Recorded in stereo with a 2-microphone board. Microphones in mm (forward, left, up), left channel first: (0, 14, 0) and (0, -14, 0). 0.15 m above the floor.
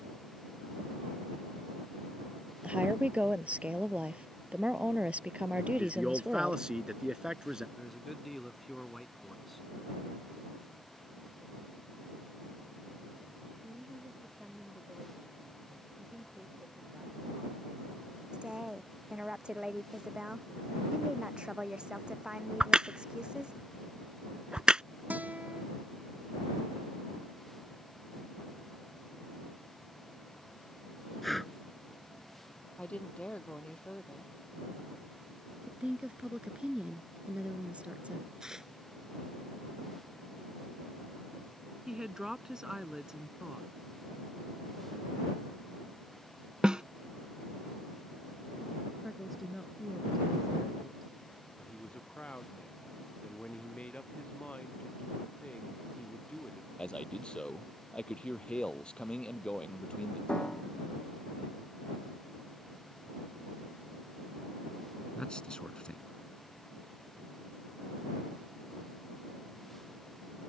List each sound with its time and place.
2.6 s a woman speaking: 45° right (ahead or behind)
5.8 s a man speaking: 25° right (ahead or behind)
7.8 s a man speaking: 5° left (ahead or behind)
13.6 s a woman speaking: 65° right (ahead or behind)
18.3 s a woman speaking: 30° right (ahead or behind)
22.6 s a crack: 30° right (ahead or behind)
25.1 s a guitar: 65° right (ahead or behind)
31.2 s breathing: 5° left (ahead or behind)
32.8 s a woman speaking: 45° left (ahead or behind)
35.7 s a woman speaking: 45° right (ahead or behind)
38.4 s tearing paper: 20° right (ahead or behind)
41.9 s a woman speaking: 25° right (ahead or behind)
46.6 s a snare drum: 30° right (ahead or behind)
49.0 s a woman speaking: 5° left (ahead or behind)
51.6 s a man speaking: 45° left (ahead or behind)
56.8 s a man speaking: 35° left (ahead or behind)
60.3 s a piano: 40° left (ahead or behind)
65.2 s a man speaking: 30° left (ahead or behind)